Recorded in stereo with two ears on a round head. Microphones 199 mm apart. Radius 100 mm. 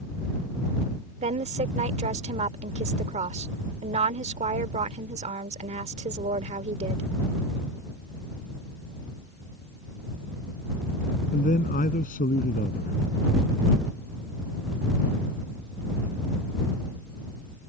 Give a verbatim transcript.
Then the sick knight dressed him up and kissed the cross. Anon his squire brought him his arms and asked his lord how he did. And then either saluted other.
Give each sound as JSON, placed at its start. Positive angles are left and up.
{"t": 1.2, "sound": "a woman speaking", "side_deg": -30}
{"t": 11.3, "sound": "a man speaking", "side_deg": 40}